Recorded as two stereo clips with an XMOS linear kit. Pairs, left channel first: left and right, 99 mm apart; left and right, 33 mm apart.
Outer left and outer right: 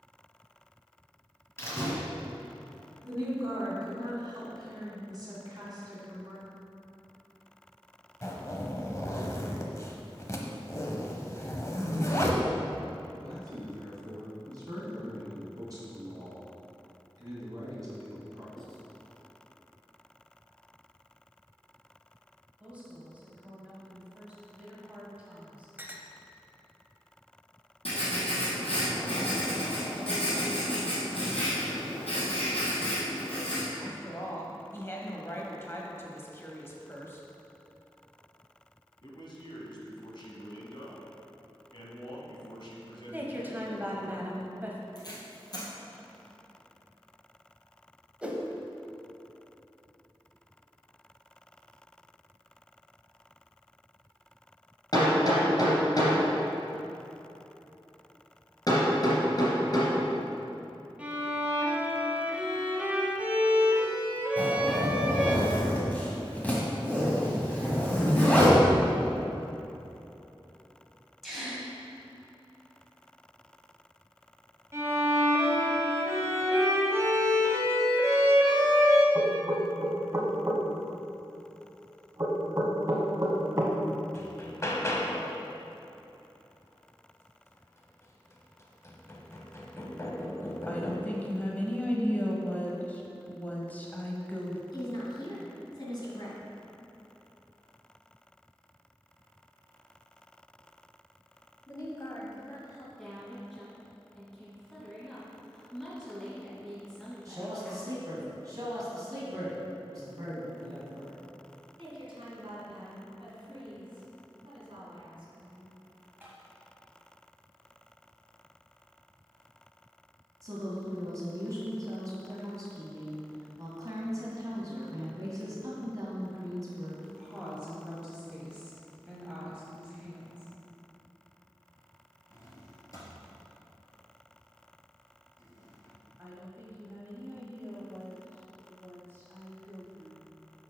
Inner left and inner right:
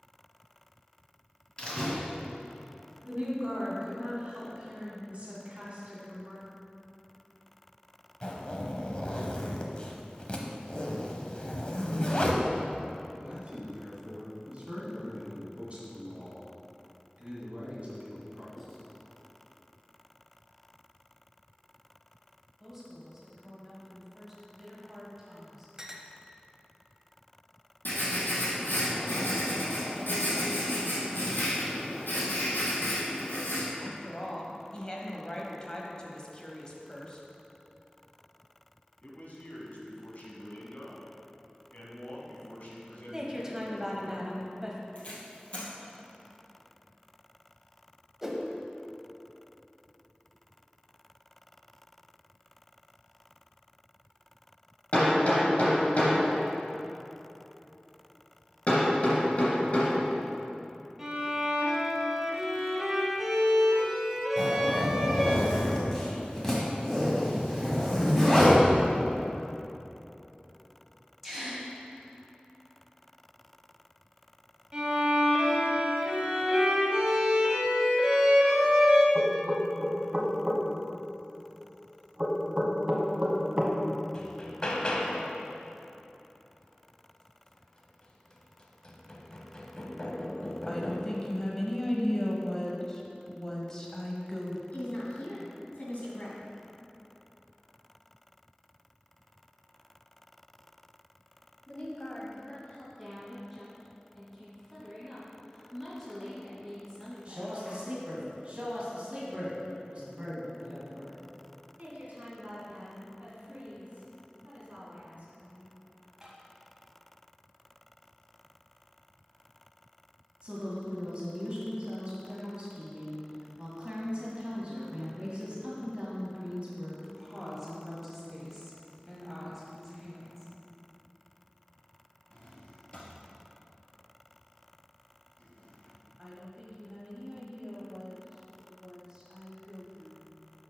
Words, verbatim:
The new guard could not help hearing his sarcastic remark. Matthew, therefore, was very learned in the books of the law, and in the writings of the old prophets. Those schools had come about in the first bitter part of times. After all, he had no right or title to this curious purse. It was years before she really died, and long before she pretended. Take your time about it, madam, but... The new guard could not help down and jumped and came thundering up, much elated at being summoned. Show us the sleeper. Show us the sleeper. Was the bird of the word. Take your time about it, madam, but freeze. That is all I ask of you. So those widows amused themselves with their housekeeping, while Clarence and Hauser ran races up and down the Greensburg. Paws and rubbed his face, and eyes with his hands. I don't think you have any idea what, what I go through.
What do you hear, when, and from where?
1.6 s a door slam: 25° left (ahead or behind), 2.5 m
3.0 s a woman speaking: 45° right (ahead or behind), 2.5 m
8.2 s a zipper: 30° left (ahead or behind), 0.8 m
13.2 s a man speaking: 40° right (ahead or behind), 2 m
18.6 s writing: 5° left (ahead or behind), 1.7 m
22.6 s a woman speaking: 15° right (ahead or behind), 1.7 m
25.8 s a clink: 20° right (ahead or behind), 0.5 m
27.9 s writing: 85° left, 2.5 m
33.8 s a woman speaking: 25° left (ahead or behind), 1.0 m
39.0 s a man speaking: 55° left (ahead or behind), 1.5 m
43.1 s a woman speaking: 20° right (ahead or behind), 1.0 m
45.0 s tape being pulled: 45° left (ahead or behind), 1.8 m
48.2 s a whoosh: 15° right (ahead or behind), 0.8 m
54.9 s hammering: 45° left (ahead or behind), 2.5 m
61.0 s a violin: 15° right (ahead or behind), 1.0 m
64.4 s a zipper: 15° left (ahead or behind), 2 m
71.2 s a gasp: centre (ahead or behind), 1.8 m
74.7 s a violin: 30° right (ahead or behind), 1.2 m
79.2 s knocking: 35° right (ahead or behind), 1.0 m
84.2 s hammering: 30° left (ahead or behind), 0.8 m
90.7 s a woman speaking: 15° left (ahead or behind), 1.0 m
94.7 s a woman speaking: 50° left (ahead or behind), 2 m
101.7 s a woman speaking: 35° left (ahead or behind), 1.3 m
103.0 s a woman speaking: 10° left (ahead or behind), 1.8 m
107.2 s a man speaking: 40° right (ahead or behind), 2 m
111.8 s a woman speaking: 60° right (ahead or behind), 2.0 m
116.2 s tapping: 20° right (ahead or behind), 1.5 m
120.4 s a woman speaking: 35° right (ahead or behind), 2.0 m
127.0 s a woman speaking: 10° right (ahead or behind), 1.2 m
132.3 s a drawer: 35° left (ahead or behind), 1.7 m
136.2 s a woman speaking: 25° right (ahead or behind), 1.5 m